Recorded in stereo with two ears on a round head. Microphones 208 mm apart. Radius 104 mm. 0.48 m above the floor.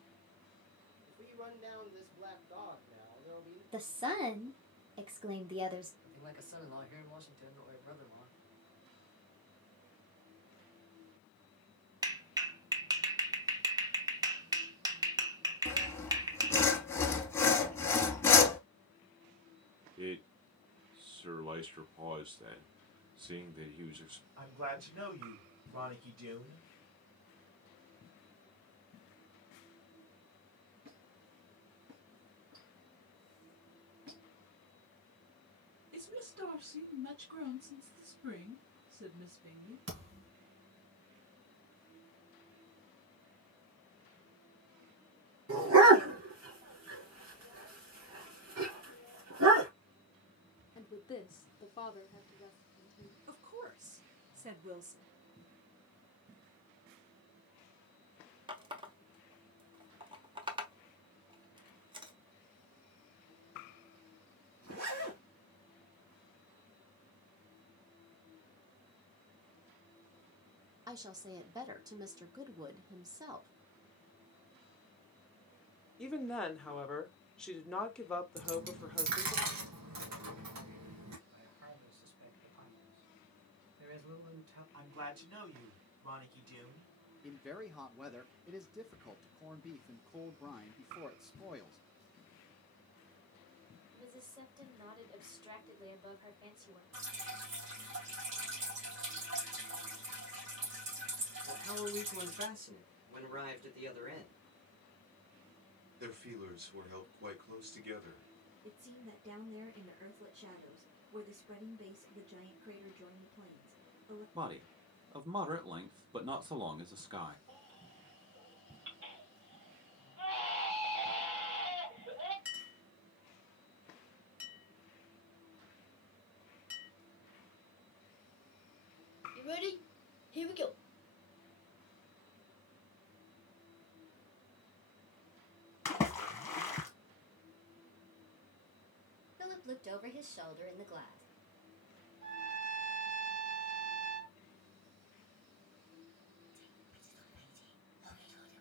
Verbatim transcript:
If we run down this black dog now, there'll be... The son? Exclaimed the others. Nothing like a son-in-law here in Washington, or a brother-in-law. Did Sir Leicester pause then, seeing that he was... I'm glad to know you, Ronicky Doon. Is Miss Darcy much grown since the spring? Said Miss Bingley. With this, the father had to rest continue. Of course, said Wilson. I shall say it better to Mister Goodwood himself. Even then, however, she did not give up the hope of her husband's... I'm glad to know you, Ronicky Doon. In very hot weather, it is difficult to corn beef in cold brine before it spoils. Missus Sefton nodded abstractedly above her fancy work. But how are we to unfasten it when arrived at the other end? Their feelers were held quite close together. It seemed that down there in the earthlit shadows, where the spreading base of the giant crater joined the plains, body, of moderate length, but not so long as the sky. You ready? Here we go. Philip looked over his shoulder in the glass.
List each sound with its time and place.
1.1 s a man speaking: 30° right (ahead or behind), 1.8 m
3.7 s a woman speaking: 20° right (ahead or behind), 0.7 m
6.0 s a man speaking: 70° right (ahead or behind), 3.5 m
12.0 s a clap: 15° right (ahead or behind), 0.6 m
15.7 s sawing: 10° left (ahead or behind), 0.7 m
20.0 s a man speaking: 20° right (ahead or behind), 0.8 m
24.4 s a man speaking: 55° right (ahead or behind), 2 m
30.9 s a squeak: 65° right (ahead or behind), 2.5 m
35.9 s a woman speaking: 45° right (ahead or behind), 3 m
39.9 s a thud: 50° right (ahead or behind), 2.5 m
45.5 s a dog barking: 65° right (ahead or behind), 2.5 m
50.8 s a woman speaking: 20° left (ahead or behind), 0.7 m
53.3 s a woman speaking: 35° right (ahead or behind), 0.9 m
58.5 s a running tap: 20° right (ahead or behind), 0.8 m
64.6 s a zipper: 75° right (ahead or behind), 1.9 m
70.9 s a woman speaking: 15° right (ahead or behind), 0.7 m
76.0 s a woman speaking: 5° left (ahead or behind), 0.9 m
78.4 s a dropped coin: 85° right, 1.6 m
81.3 s a man speaking: 65° right (ahead or behind), 3 m
84.7 s a man speaking: 70° right (ahead or behind), 3.5 m
87.2 s a man speaking: 5° right (ahead or behind), 0.7 m
93.9 s a woman speaking: 20° right (ahead or behind), 2 m
96.9 s dripping: 55° right (ahead or behind), 3 m
101.5 s a man speaking: 55° right (ahead or behind), 2.5 m
106.0 s a man speaking: 55° right (ahead or behind), 2 m
108.6 s a woman speaking: 30° right (ahead or behind), 2.5 m
114.3 s a man speaking: 20° right (ahead or behind), 0.9 m
117.5 s a baby crying: 65° right (ahead or behind), 2.5 m
122.5 s a clink: 5° right (ahead or behind), 0.9 m
129.3 s a child speaking: 25° left (ahead or behind), 1.1 m
135.8 s a splash: 10° left (ahead or behind), 1.1 m
139.4 s a woman speaking: 35° right (ahead or behind), 1.6 m
142.2 s a trumpet: 85° right, 3 m
146.6 s whispering: 40° right (ahead or behind), 2.0 m